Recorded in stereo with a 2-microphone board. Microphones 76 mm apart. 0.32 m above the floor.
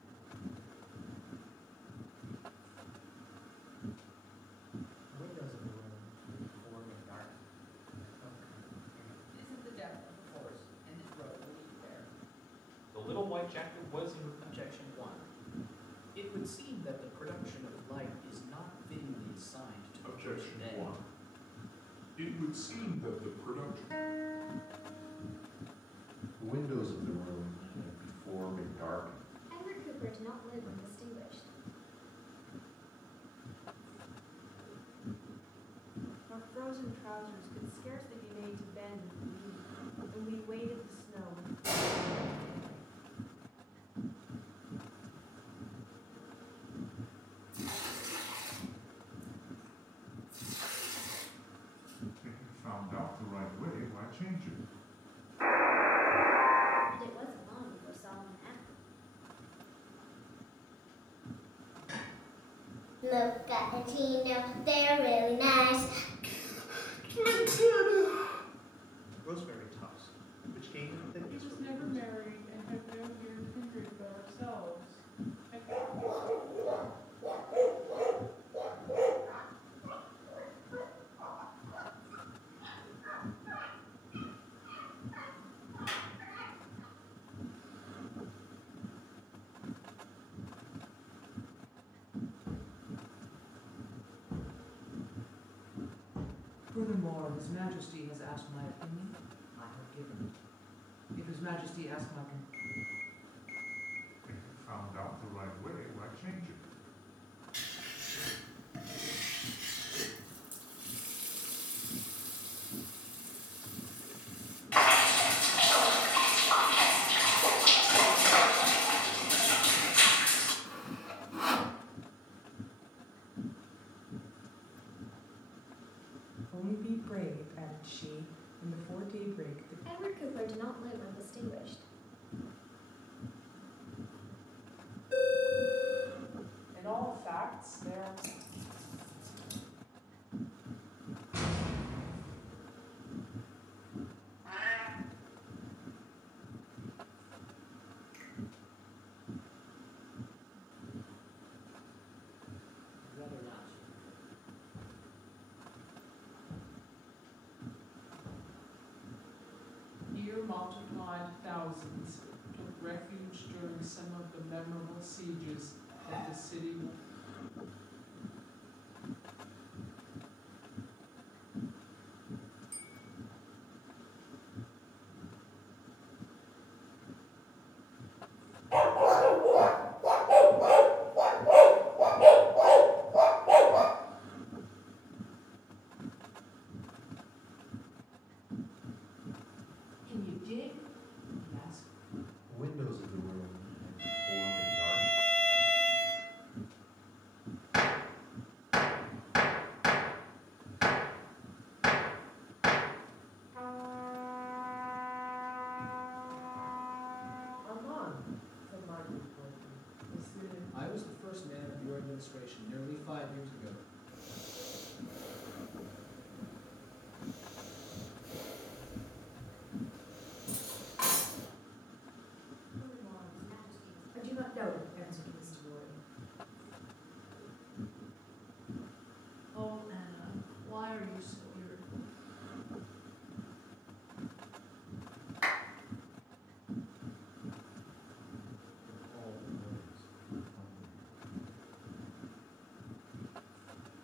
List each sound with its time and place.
5.1 s a man speaking: 10° left (ahead or behind), 1.0 m
9.3 s a man speaking: 15° left (ahead or behind), 1.4 m
12.9 s a man speaking: 20° left (ahead or behind), 1.0 m
14.4 s a man speaking: 5° left (ahead or behind), 0.9 m
20.0 s a man speaking: 15° right (ahead or behind), 2.5 m
23.9 s a guitar: 45° left (ahead or behind), 0.8 m
26.4 s a man speaking: 15° right (ahead or behind), 2 m
29.5 s a woman speaking: 10° left (ahead or behind), 2.0 m
36.3 s a woman speaking: 25° right (ahead or behind), 1.0 m
41.6 s a door slam: 35° right (ahead or behind), 1.2 m
47.5 s tearing paper: 50° right (ahead or behind), 0.8 m
52.2 s a man speaking: 5° right (ahead or behind), 2 m
55.4 s a buzzer: 25° right (ahead or behind), 2.5 m
56.9 s a woman speaking: 5° left (ahead or behind), 1.3 m
58.6 s knocking: 10° right (ahead or behind), 1.7 m
63.0 s singing: 65° right (ahead or behind), 1.1 m
66.2 s a sneeze: 20° left (ahead or behind), 0.9 m
69.2 s a man speaking: 15° left (ahead or behind), 0.8 m
71.3 s a woman speaking: 15° right (ahead or behind), 2.5 m
75.7 s a dog barking: 30° right (ahead or behind), 1.6 m
79.2 s a squeak: 25° right (ahead or behind), 1.3 m
85.9 s a clap: 5° left (ahead or behind), 2 m
92.5 s a thud: 35° right (ahead or behind), 1.7 m
96.7 s a woman speaking: 15° left (ahead or behind), 1.7 m
102.5 s an alarm clock: centre (ahead or behind), 0.5 m
104.3 s a man speaking: 5° left (ahead or behind), 2.5 m
107.5 s writing: 15° right (ahead or behind), 1.6 m
110.2 s a running tap: 20° right (ahead or behind), 0.7 m
114.7 s dripping: 20° left (ahead or behind), 0.6 m
120.7 s sawing: centre (ahead or behind), 0.5 m
126.5 s a woman speaking: 25° left (ahead or behind), 1.0 m
129.8 s a woman speaking: centre (ahead or behind), 1.3 m
135.1 s a phone ringing: 20° right (ahead or behind), 1.6 m
136.7 s a woman speaking: 30° right (ahead or behind), 1.6 m
138.2 s a bird: 45° right (ahead or behind), 1.3 m
141.3 s an explosion: 25° right (ahead or behind), 2.5 m
144.4 s a cat meowing: 20° right (ahead or behind), 0.8 m
148.1 s a finger snap: 25° right (ahead or behind), 2.5 m
153.0 s a man speaking: 10° right (ahead or behind), 2.5 m
154.7 s a thud: 20° left (ahead or behind), 1.2 m
160.1 s a woman speaking: 25° right (ahead or behind), 2.0 m
165.9 s dishes clattering: 30° right (ahead or behind), 1.5 m
172.7 s a bell: 40° right (ahead or behind), 1.7 m
178.7 s a dog barking: centre (ahead or behind), 2.5 m
190.1 s a woman speaking: 10° left (ahead or behind), 2.5 m
192.5 s a man speaking: 35° right (ahead or behind), 1.2 m
194.0 s a violin: 20° left (ahead or behind), 1.3 m
197.7 s a gunshot: 10° right (ahead or behind), 1.2 m
203.5 s a trumpet: 40° right (ahead or behind), 1.2 m
207.6 s a woman speaking: 10° left (ahead or behind), 1.1 m
210.7 s a man speaking: centre (ahead or behind), 2 m
214.1 s breathing: centre (ahead or behind), 1.5 m
220.5 s cutlery clinking: 5° right (ahead or behind), 1.7 m
222.8 s a woman speaking: 25° right (ahead or behind), 1.4 m
224.1 s a woman speaking: 20° right (ahead or behind), 2.5 m
229.5 s a woman speaking: 35° right (ahead or behind), 1.9 m
235.4 s a clap: 20° right (ahead or behind), 2 m
238.9 s a man speaking: 15° left (ahead or behind), 1.7 m